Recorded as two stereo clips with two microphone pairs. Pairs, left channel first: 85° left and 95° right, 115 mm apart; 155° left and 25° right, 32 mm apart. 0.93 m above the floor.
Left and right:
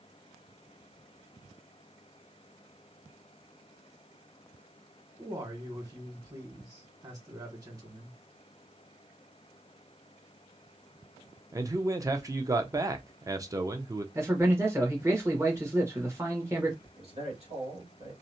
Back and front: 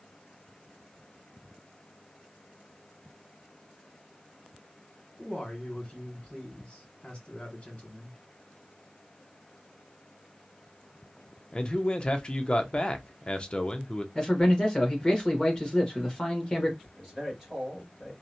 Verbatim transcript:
Who are you, if you please? Asked the rabbit gentleman. And who went after you got back? Asked Owen, who... As for Benedetto, he gracefully wiped his lips with a fine cambric... He was very tall, very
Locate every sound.
5.2 s a man speaking: 155° right, 1.5 m
11.5 s a man speaking: 155° right, 0.5 m
14.2 s a man speaking: 145° right, 1.0 m
17.0 s a man speaking: 120° right, 1.6 m